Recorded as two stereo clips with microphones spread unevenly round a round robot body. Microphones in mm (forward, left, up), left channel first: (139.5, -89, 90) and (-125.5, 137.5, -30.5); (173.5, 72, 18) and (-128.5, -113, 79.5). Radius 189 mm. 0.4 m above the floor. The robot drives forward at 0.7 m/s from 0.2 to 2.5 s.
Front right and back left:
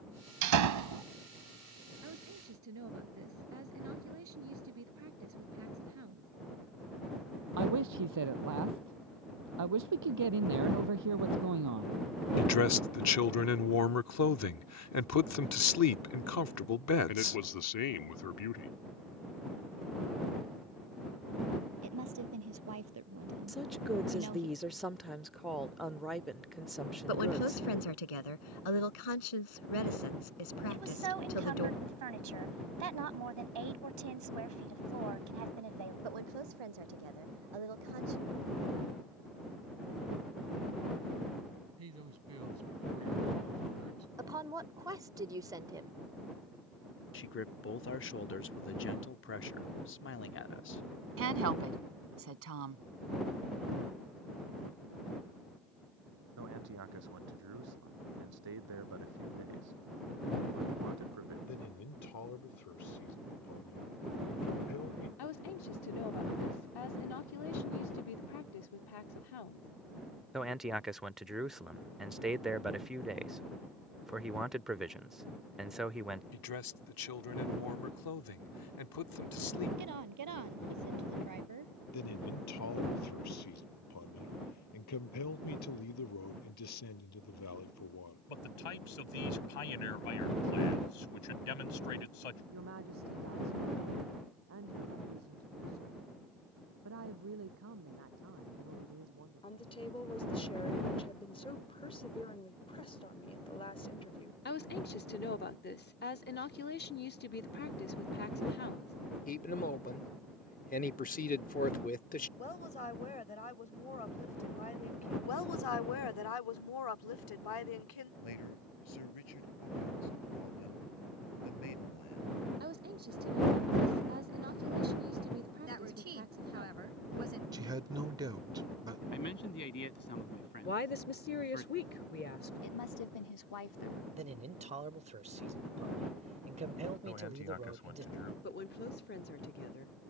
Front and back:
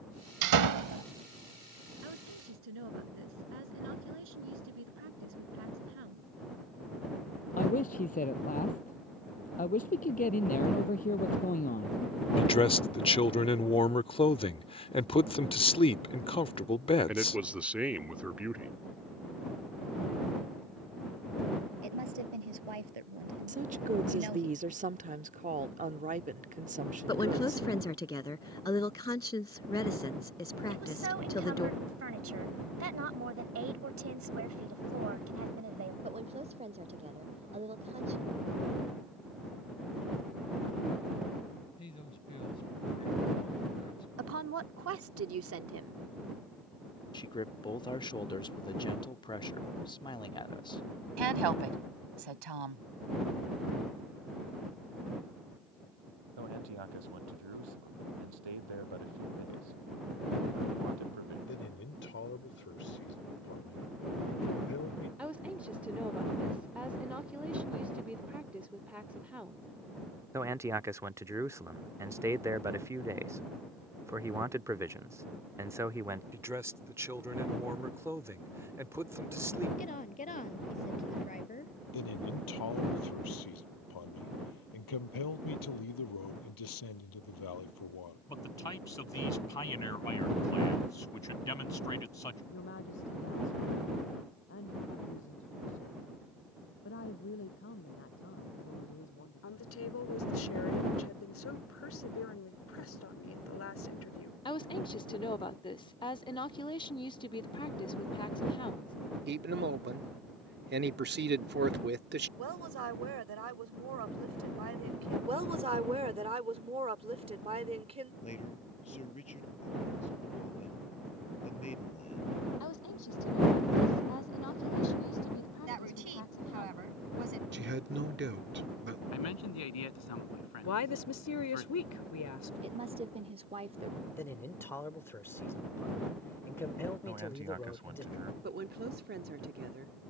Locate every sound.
0.4 s a door slam: 165° left; by 1.0 s 170° left
2.0 s a woman speaking: 170° right
7.6 s a man speaking: 100° left
12.4 s a man speaking: 5° right
17.1 s a man speaking: 50° right
21.8 s a woman speaking: 170° right
23.5 s a woman speaking: 150° left
27.1 s a woman speaking: 50° right
30.7 s a woman speaking: 155° left
36.0 s a woman speaking: 135° left
41.8 s a man speaking: 105° left
44.2 s a woman speaking: 175° left
47.1 s a man speaking: 15° left
51.2 s a woman speaking: 175° right
56.4 s a man speaking: 175° right
61.5 s a man speaking: straight ahead
65.2 s a woman speaking: 55° right
70.3 s a man speaking: 115° left
76.3 s a man speaking: 55° right
79.8 s a woman speaking: 100° left
81.9 s a man speaking: 5° left
88.3 s a man speaking: 45° right
92.5 s a woman speaking: 90° left
99.4 s a woman speaking: 50° left
104.5 s a woman speaking: 30° left
109.3 s a man speaking: 120° right
112.4 s a woman speaking: 120° right
115.3 s a woman speaking: 70° right
118.2 s a man speaking: 40° right
122.6 s a woman speaking: 75° left
125.7 s a woman speaking: 160° right
127.5 s a man speaking: 160° left
129.1 s a man speaking: 25° left
130.7 s a woman speaking: 30° left
132.6 s a woman speaking: 70° right
134.2 s a man speaking: 100° left
137.1 s a man speaking: 70° right
138.4 s a woman speaking: 110° right